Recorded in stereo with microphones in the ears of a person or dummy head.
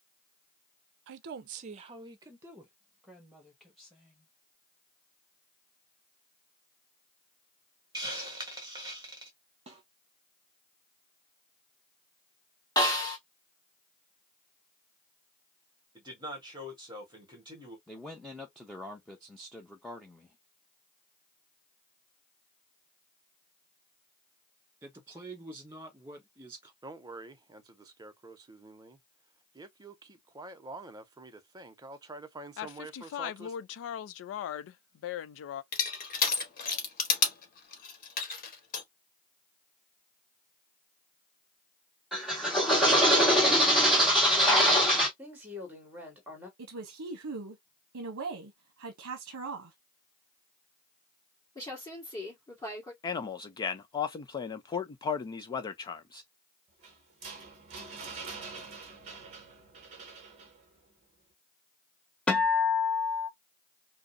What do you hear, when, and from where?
1.1 s a woman speaking: 70° right (ahead or behind), 0.6 m; by 4.3 s 5° left (ahead or behind), 1.9 m
7.9 s a hiss: 25° right (ahead or behind), 1.3 m
9.7 s a snare drum: 35° right (ahead or behind), 1.6 m
12.8 s a snare drum: 20° left (ahead or behind), 1.7 m
15.9 s a man speaking: 25° right (ahead or behind), 1.6 m
17.9 s a man speaking: centre (ahead or behind), 0.8 m
24.8 s a man speaking: 15° right (ahead or behind), 1.5 m
26.8 s a man speaking: 20° right (ahead or behind), 0.5 m
32.6 s a woman speaking: 70° left (ahead or behind), 0.5 m
35.7 s crushing: 50° left (ahead or behind), 1.2 m
42.1 s a drill: 5° right (ahead or behind), 1.5 m
45.2 s a woman speaking: 15° right (ahead or behind), 1.9 m
46.6 s a woman speaking: 70° right (ahead or behind), 0.9 m
51.5 s a woman speaking: 20° left (ahead or behind), 1.7 m
53.0 s a man speaking: 20° left (ahead or behind), 0.6 m
56.7 s a rattle: 35° right (ahead or behind), 0.9 m
62.3 s a guitar: 5° left (ahead or behind), 0.8 m